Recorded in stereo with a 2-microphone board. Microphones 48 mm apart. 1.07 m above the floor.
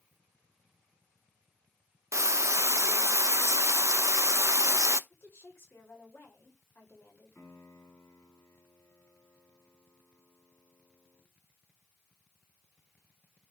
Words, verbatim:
Did Shakespeare run away? I demanded.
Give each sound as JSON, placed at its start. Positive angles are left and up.
{"t": 2.1, "sound": "frying", "side_deg": -80, "distance_m": 0.5}
{"t": 5.1, "sound": "a woman speaking", "side_deg": 50, "distance_m": 4.5}
{"t": 7.3, "sound": "a piano", "side_deg": 60, "distance_m": 5.5}